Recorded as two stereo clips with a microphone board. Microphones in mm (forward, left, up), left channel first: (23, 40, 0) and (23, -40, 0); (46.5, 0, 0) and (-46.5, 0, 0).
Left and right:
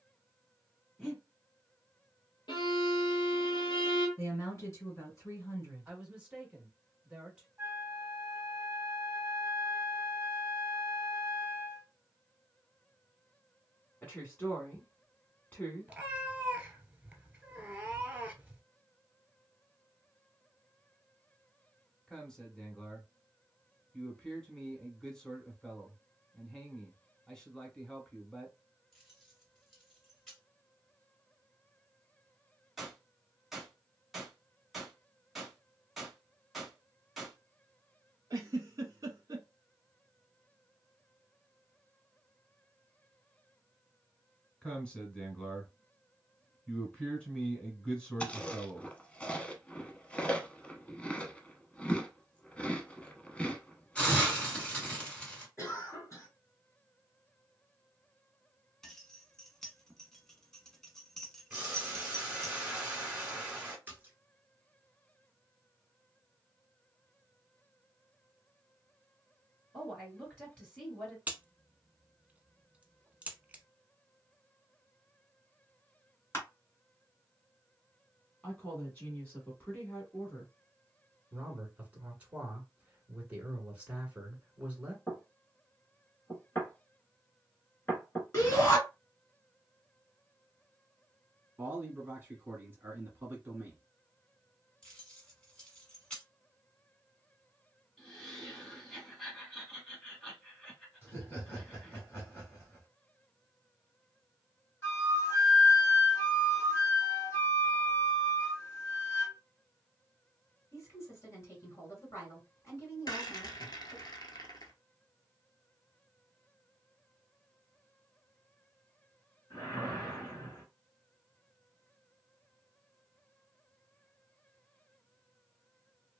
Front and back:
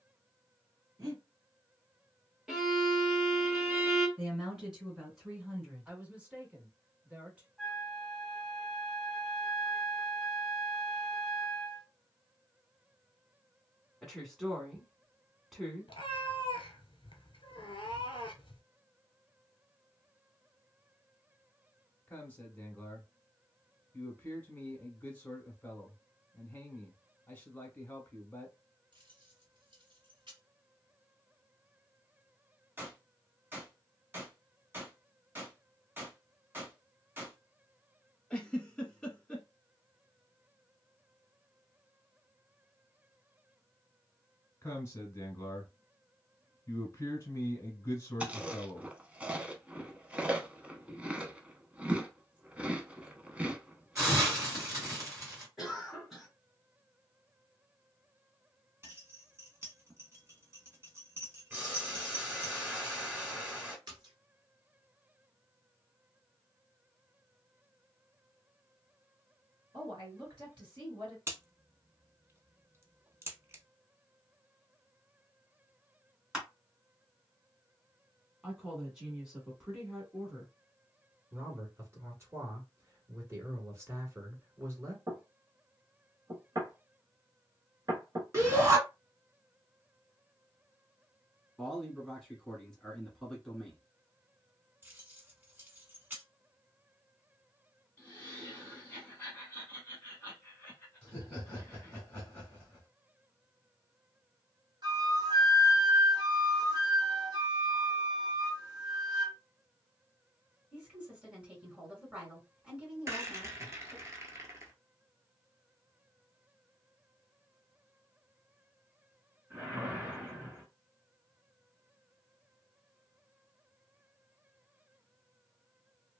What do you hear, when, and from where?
1.0 s breathing: straight behind, 1.4 m
2.5 s a violin: 95° left, 0.9 m
4.2 s a woman speaking: 100° left, 2.0 m
5.8 s a woman speaking: 135° right, 1.1 m
7.6 s a flute: 105° right, 1.4 m
14.0 s a woman speaking: 90° left, 1.1 m
15.9 s a cat meowing: 15° right, 0.8 m
22.1 s a man speaking: 25° left, 1.0 m
28.9 s keys jangling: 175° left, 1.8 m
32.8 s a gunshot: 175° right, 1.1 m
38.3 s a giggle: 80° right, 1.0 m
44.6 s a man speaking: 25° left, 1.2 m
48.2 s chewing: 135° left, 0.5 m
54.0 s a hiss: 160° left, 2.0 m
55.6 s a cough: 95° left, 2.0 m
58.8 s keys jangling: 170° left, 0.8 m
61.5 s boiling: 140° right, 1.5 m
63.9 s a splash: 150° right, 1.2 m
69.7 s a woman speaking: 165° left, 1.8 m
71.3 s a crack: 145° right, 0.6 m
76.3 s crushing: 105° left, 1.9 m
78.4 s a woman speaking: 110° left, 1.3 m
81.3 s a man speaking: 145° right, 1.2 m
85.1 s knocking: 145° left, 1.3 m
88.3 s a shout: 135° left, 1.6 m
91.6 s a man speaking: 80° right, 1.5 m
94.8 s keys jangling: 150° left, 1.0 m
98.0 s laughter: 15° left, 1.2 m
101.0 s laughter: 60° left, 1.5 m
104.8 s a flute: 145° left, 1.3 m
110.7 s a woman speaking: 110° left, 1.8 m
113.1 s a rattle: 120° left, 1.0 m
119.5 s a whoosh: 115° left, 1.6 m